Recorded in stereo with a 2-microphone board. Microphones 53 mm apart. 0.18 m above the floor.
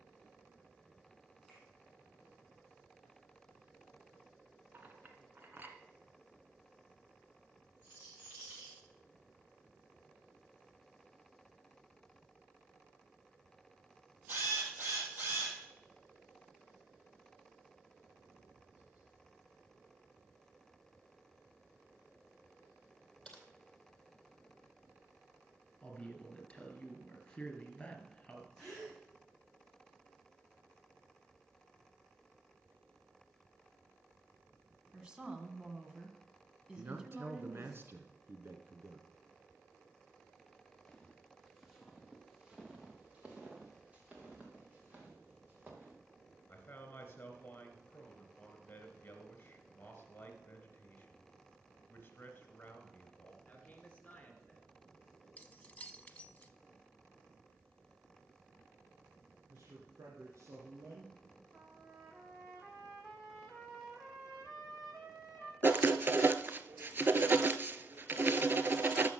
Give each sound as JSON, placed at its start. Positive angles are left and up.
{"t": 1.5, "sound": "a finger snap", "side_deg": 0, "distance_m": 6.0}
{"t": 4.7, "sound": "a clink", "side_deg": -35, "distance_m": 1.5}
{"t": 7.8, "sound": "a rattle", "side_deg": -30, "distance_m": 7.0}
{"t": 14.3, "sound": "a drill", "side_deg": -40, "distance_m": 4.5}
{"t": 18.1, "sound": "tapping", "side_deg": -20, "distance_m": 6.5}
{"t": 23.2, "sound": "typing on a keyboard", "side_deg": 15, "distance_m": 2.5}
{"t": 25.8, "sound": "a man speaking", "side_deg": 20, "distance_m": 2.5}
{"t": 28.6, "sound": "a gasp", "side_deg": 0, "distance_m": 6.5}
{"t": 34.9, "sound": "a woman speaking", "side_deg": -15, "distance_m": 1.7}
{"t": 36.8, "sound": "a man speaking", "side_deg": -45, "distance_m": 1.7}
{"t": 40.9, "sound": "footsteps", "side_deg": 15, "distance_m": 1.7}
{"t": 46.5, "sound": "a man speaking", "side_deg": 30, "distance_m": 2.5}
{"t": 53.4, "sound": "a man speaking", "side_deg": 15, "distance_m": 2.5}
{"t": 55.4, "sound": "keys jangling", "side_deg": 25, "distance_m": 0.8}
{"t": 59.5, "sound": "a man speaking", "side_deg": -65, "distance_m": 2.0}
{"t": 61.5, "sound": "a trumpet", "side_deg": -10, "distance_m": 1.7}
{"t": 65.6, "sound": "writing", "side_deg": -40, "distance_m": 0.5}